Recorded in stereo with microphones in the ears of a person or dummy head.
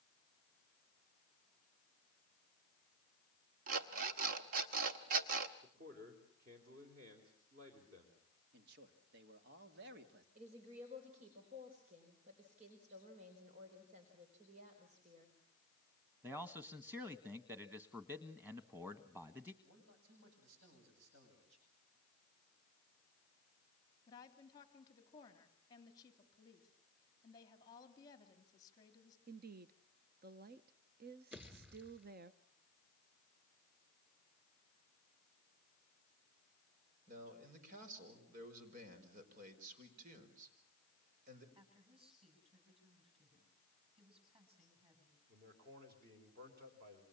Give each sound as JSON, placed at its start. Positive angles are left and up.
{"t": 3.7, "sound": "an alarm clock", "side_deg": -50, "distance_m": 1.2}
{"t": 5.6, "sound": "a man speaking", "side_deg": -50, "distance_m": 4.0}
{"t": 8.5, "sound": "a man speaking", "side_deg": -65, "distance_m": 2.5}
{"t": 10.3, "sound": "a woman speaking", "side_deg": -45, "distance_m": 4.5}
{"t": 16.2, "sound": "a man speaking", "side_deg": -10, "distance_m": 1.6}
{"t": 19.6, "sound": "a man speaking", "side_deg": -80, "distance_m": 9.5}
{"t": 24.1, "sound": "a woman speaking", "side_deg": 25, "distance_m": 2.5}
{"t": 29.3, "sound": "a woman speaking", "side_deg": -50, "distance_m": 0.8}
{"t": 31.3, "sound": "a pop", "side_deg": -10, "distance_m": 2.0}
{"t": 37.1, "sound": "a man speaking", "side_deg": -50, "distance_m": 5.5}
{"t": 41.5, "sound": "a woman speaking", "side_deg": -35, "distance_m": 7.0}
{"t": 45.3, "sound": "a man speaking", "side_deg": -55, "distance_m": 5.5}